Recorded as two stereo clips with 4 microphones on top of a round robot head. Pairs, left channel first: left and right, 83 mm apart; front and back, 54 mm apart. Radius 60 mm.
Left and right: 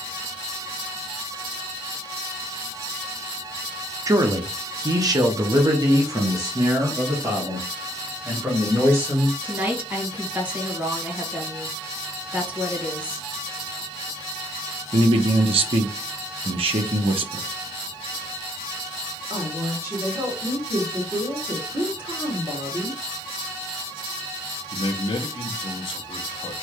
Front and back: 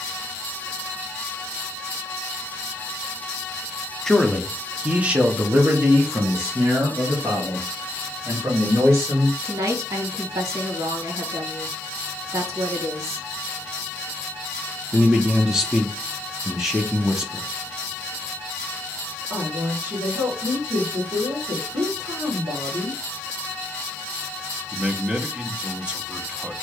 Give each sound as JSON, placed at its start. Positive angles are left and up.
{"t": 4.1, "sound": "a man speaking", "azimuth_deg": -80, "distance_m": 0.7}
{"t": 9.4, "sound": "a woman speaking", "azimuth_deg": -160, "distance_m": 2.5}
{"t": 14.9, "sound": "a man speaking", "azimuth_deg": -95, "distance_m": 0.9}
{"t": 19.3, "sound": "a woman speaking", "azimuth_deg": -160, "distance_m": 3.0}
{"t": 24.7, "sound": "a man speaking", "azimuth_deg": 110, "distance_m": 1.0}